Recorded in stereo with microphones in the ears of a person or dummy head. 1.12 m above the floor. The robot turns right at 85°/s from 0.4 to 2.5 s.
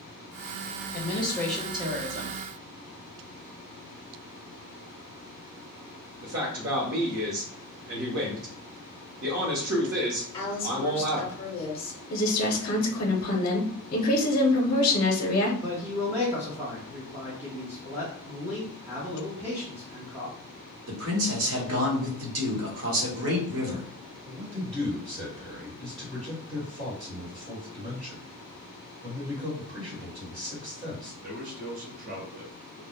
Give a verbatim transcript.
Administration terrorism. The fact about me is, and he winked, the honest truth is, Alice I'm all out. Lives. The distress consequent upon them increases in proportion as they react. But he will make us a fine, replied Gideon Spilett. Only have a little patience, Pencroft. The princess had gone with the Duke across a great river. What they do, said Harry, is to project their thoughts into the fourth dimension. When they become appreciable to the sixth sense, there was still some trouble there.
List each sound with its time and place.
0.9 s a woman speaking: 135° left, 0.6 m; by 2.4 s 105° right, 0.6 m
6.2 s a man speaking: 60° right (ahead or behind), 0.7 m
10.3 s a woman speaking: 25° left (ahead or behind), 0.7 m
12.1 s a woman speaking: 45° left (ahead or behind), 0.5 m
15.6 s a man speaking: 15° right (ahead or behind), 0.8 m
20.9 s a man speaking: 75° right (ahead or behind), 0.9 m
24.2 s a man speaking: 35° right (ahead or behind), 1.2 m
31.2 s a man speaking: 40° right (ahead or behind), 0.7 m